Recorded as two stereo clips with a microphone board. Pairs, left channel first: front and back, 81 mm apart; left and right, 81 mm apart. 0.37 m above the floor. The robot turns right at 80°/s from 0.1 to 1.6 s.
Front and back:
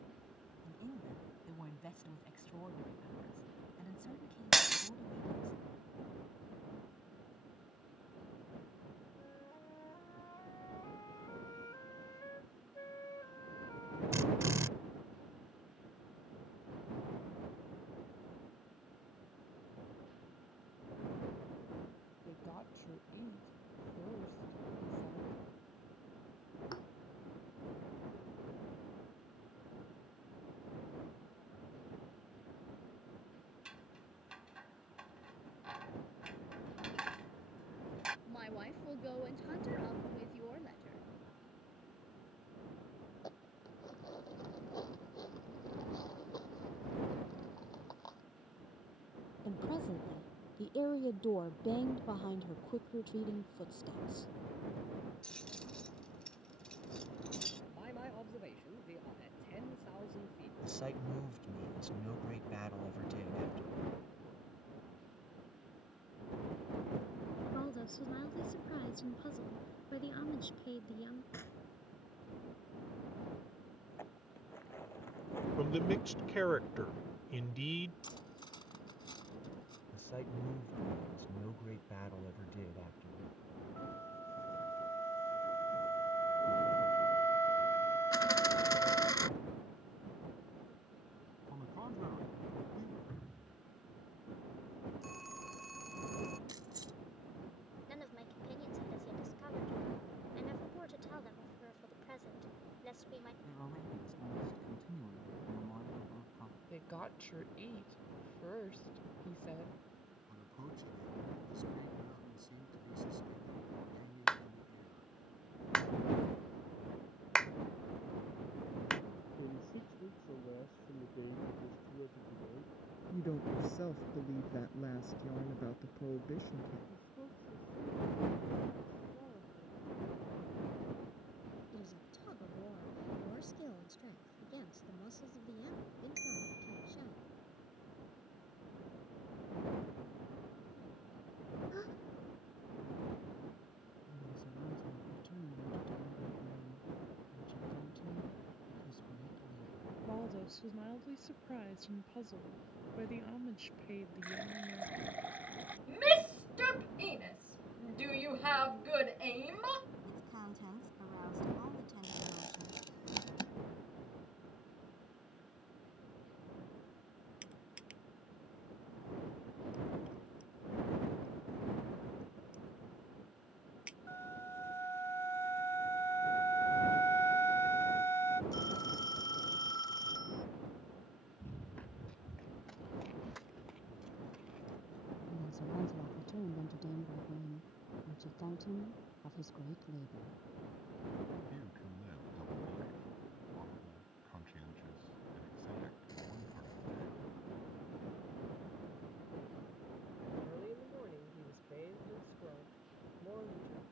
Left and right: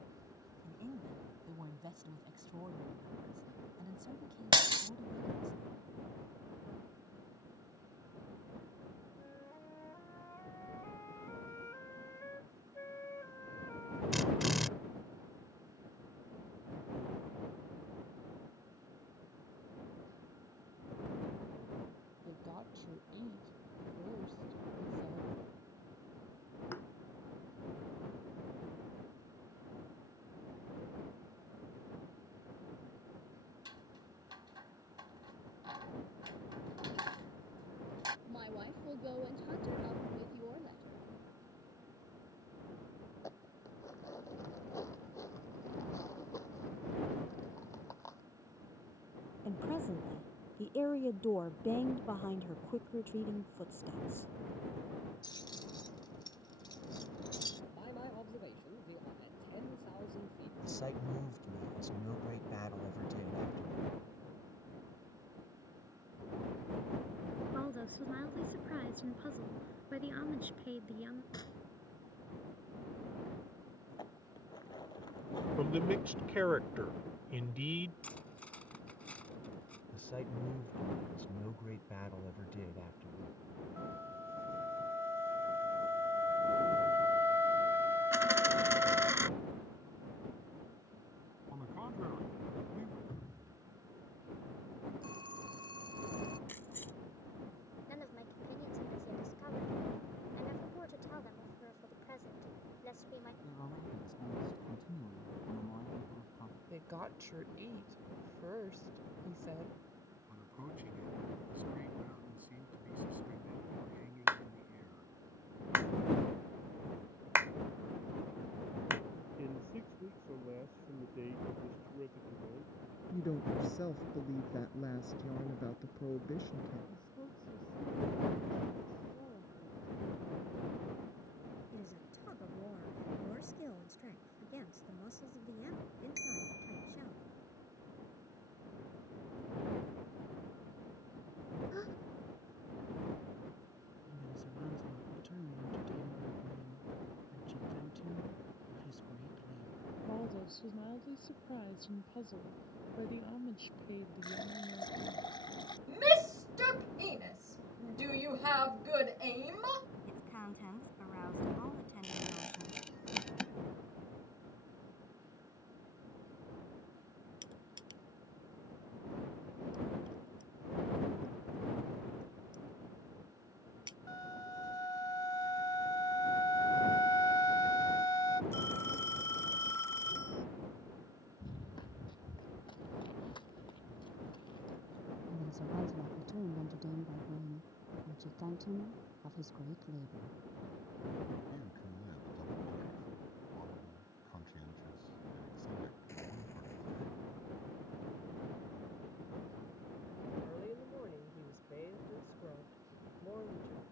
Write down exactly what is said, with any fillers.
In England, they were invested with extraordinary powers, and in certain cases all the rulers. They got to eat first, he said. My wife will go and hunt her up with your letter. And presently, the area door banged behind her quick-retreating footsteps. By my observation, we are at ten thousand feet. The sight moved me as no great battle ever did afterward. Baldos was mildly surprised and puzzled by the homage paid the young... From the mixed character, indeed... The sight moved me as no great battle ever did afterward. On the contrary, we were... None of my companions have as yet discovered her, and I prefer to tell them of her for the present, lest we might... There are raiders almost continually on the line of those coming. They got to eat first, he said. On approaching it, the straight mountain seemed to be suspended or hanging in the air. In six weeks or less from the date of this terrific event... You don't yourself believe that last yarn about the Prohibition case? It is a tug of war, your skill and strength against the muscles of the animal inside the tight shell. Baldos was mildly surprised and puzzled by the homage paid the young man. Mister Penis, do you have good aim? Its contents aroused all the tender emotions. Sir Lancelot returned unto Dame Bragwaine, and she thanked him of his great labour. You can live the whole life, honourable, conscientious, and eccentric in one part of the day. Early in the morning he was bathed and scrubbed, more leisure,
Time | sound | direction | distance
0.6 | a woman speaking | 155° right | ?
4.5 | breaking glass | 95° right | ?
9.2 | a flute | 35° left | ?
14.1 | a drill | straight behind | ?
22.2 | a woman speaking | 55° right | ?
26.7 | a thud | 30° left | ?
33.6 | scissors | 100° right | ?
38.3 | a woman speaking | 95° right | ?
43.2 | dishes clattering | 40° left | ?
49.5 | a woman speaking | 30° left | ?
55.2 | keys jangling | 80° left | ?
57.7 | a man speaking | 100° left | ?
60.6 | a man speaking | 100° left | ?
67.5 | a woman speaking | 20° right | ?
71.3 | knocking | 55° left | ?
73.9 | dishes clattering | 60° left | ?
75.6 | a man speaking | 85° right | ?
78.0 | cutlery clinking | 15° left | ?
79.9 | a man speaking | 40° left | ?
83.8 | a flute | 45° right | ?
88.1 | a dropped coin | 35° right | ?
91.5 | a man speaking | 155° right | ?
93.1 | dripping | 70° left | ?
95.0 | a phone ringing | 90° right | ?
96.5 | keys jangling | 150° left | ?
97.9 | a woman speaking | 90° left | ?
103.4 | a man speaking | 80° left | ?
106.7 | a woman speaking | 65° right | ?
110.3 | a man speaking | 160° right | ?
114.3 | a clap | 70° right | ?
119.4 | a man speaking | 30° right | ?
123.1 | a woman speaking | 50° left | ?
126.9 | a woman speaking | 70° left | ?
131.7 | a woman speaking | 35° left | ?
136.2 | a bicycle bell | 130° right | ?
141.7 | a gasp | 45° left | ?
144.1 | a woman speaking | straight ahead | ?
150.1 | a woman speaking | 95° left | ?
154.2 | a running tap | 110° left | ?
155.9 | a shout | 115° right | ?
160.1 | a woman speaking | 160° left | ?
162.0 | a squeak | 10° left | ?
167.4 | crushing | 105° right | ?
174.1 | a flute | 55° left | ?
178.5 | a phone ringing | 35° left | ?
181.4 | running footsteps | 65° left | ?
185.3 | a woman speaking | 45° right | ?
191.5 | a man speaking | 105° left | ?
196.1 | an explosion | 35° left | ?
200.4 | a woman speaking | 130° left | ?